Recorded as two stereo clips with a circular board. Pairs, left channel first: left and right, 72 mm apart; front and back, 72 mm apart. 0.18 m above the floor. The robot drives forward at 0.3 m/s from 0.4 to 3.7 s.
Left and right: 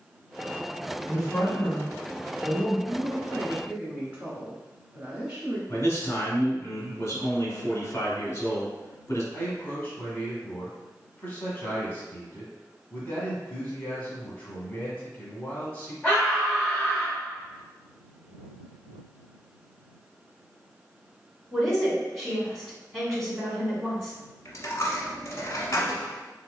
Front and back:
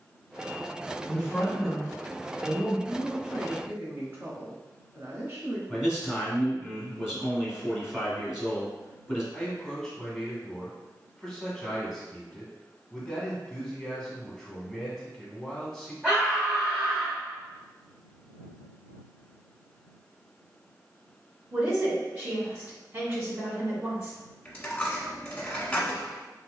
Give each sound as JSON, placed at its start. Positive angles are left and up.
{"t": 1.1, "sound": "a woman speaking", "azimuth_deg": 110, "distance_m": 1.3}
{"t": 2.9, "sound": "a woman speaking", "azimuth_deg": -150, "distance_m": 1.6}
{"t": 5.7, "sound": "a man speaking", "azimuth_deg": 100, "distance_m": 1.3}
{"t": 9.3, "sound": "a man speaking", "azimuth_deg": 75, "distance_m": 1.1}
{"t": 16.0, "sound": "a scream", "azimuth_deg": 145, "distance_m": 1.8}
{"t": 21.5, "sound": "a woman speaking", "azimuth_deg": 175, "distance_m": 1.3}
{"t": 24.4, "sound": "a dropped coin", "azimuth_deg": 70, "distance_m": 0.9}